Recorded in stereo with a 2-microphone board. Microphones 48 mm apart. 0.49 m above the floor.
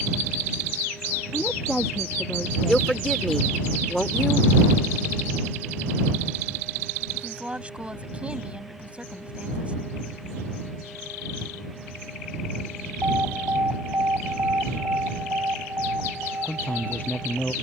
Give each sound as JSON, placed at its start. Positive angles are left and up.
{"t": 1.3, "sound": "a woman speaking", "side_deg": 5}
{"t": 2.7, "sound": "a woman speaking", "side_deg": 5}
{"t": 7.1, "sound": "a woman speaking", "side_deg": -20}
{"t": 13.0, "sound": "an alarm", "side_deg": -65}
{"t": 16.5, "sound": "a man speaking", "side_deg": 25}